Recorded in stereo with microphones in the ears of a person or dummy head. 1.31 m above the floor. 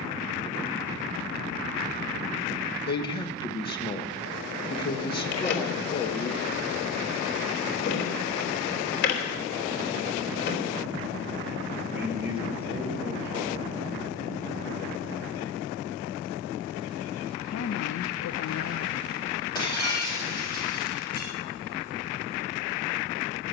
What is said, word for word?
They have to be small because the spread of the body will be very, very hard.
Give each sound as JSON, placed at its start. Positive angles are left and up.
{"t": 2.9, "sound": "a man speaking", "side_deg": 30, "distance_m": 1.0}
{"t": 5.3, "sound": "a drawer", "side_deg": 55, "distance_m": 3.5}
{"t": 11.9, "sound": "a man speaking", "side_deg": -5, "distance_m": 3.5}
{"t": 17.5, "sound": "a woman speaking", "side_deg": 65, "distance_m": 0.6}
{"t": 19.6, "sound": "breaking glass", "side_deg": 25, "distance_m": 4.5}